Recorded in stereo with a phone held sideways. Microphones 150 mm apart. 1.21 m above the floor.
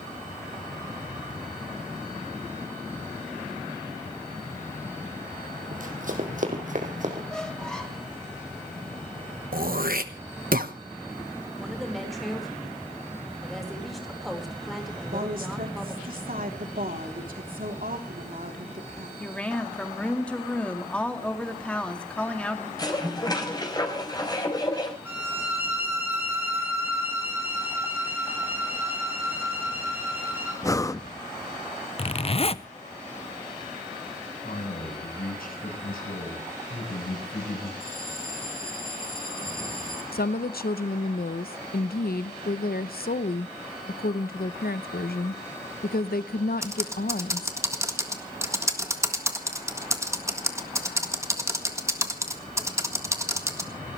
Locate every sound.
5.7 s running footsteps: 60° right (ahead or behind), 3 m; by 7.2 s 55° right (ahead or behind), 4.5 m
7.3 s a squeak: 5° left (ahead or behind), 1.8 m
9.5 s throat clearing: 75° right (ahead or behind), 1.2 m
11.6 s a woman speaking: centre (ahead or behind), 4.5 m
15.1 s a woman speaking: 70° right (ahead or behind), 3.5 m
19.2 s a woman speaking: 10° left (ahead or behind), 2.5 m
22.8 s dishes clattering: 25° left (ahead or behind), 3.5 m
25.1 s a violin: 15° right (ahead or behind), 7.5 m
30.6 s breathing: 20° left (ahead or behind), 0.6 m
32.0 s a zipper: 40° left (ahead or behind), 0.6 m
34.4 s a man speaking: 75° left (ahead or behind), 9.5 m
37.8 s a bell: 70° right (ahead or behind), 4 m
40.1 s a woman speaking: 85° left, 0.8 m
46.6 s typing on a keyboard: 20° right (ahead or behind), 1.7 m